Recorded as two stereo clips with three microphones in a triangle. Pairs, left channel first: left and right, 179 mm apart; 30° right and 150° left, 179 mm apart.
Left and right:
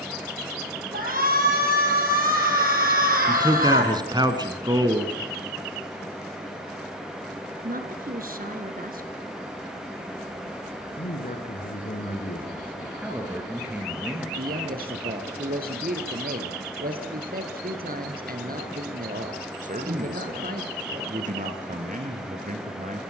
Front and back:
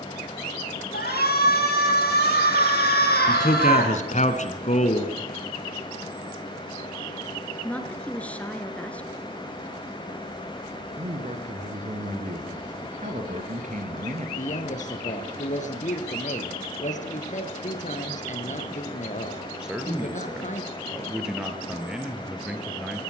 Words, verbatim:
He took out his pouch of gold. Not that he was shy or bashful. The youngest of all, who was a beautiful maid, was to be fed three times and not beaten at all. Certainly, sir. But we do not come in to drink of my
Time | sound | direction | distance
0.9 | a shout | 55° right | 6.5 m
3.3 | a man speaking | 35° right | 2 m
7.6 | a woman speaking | 110° right | 2.5 m
11.0 | a man speaking | 115° left | 3.5 m
13.0 | a man speaking | 170° right | 3 m
14.4 | a man speaking | 70° right | 3 m
19.6 | a man speaking | 125° right | 2.5 m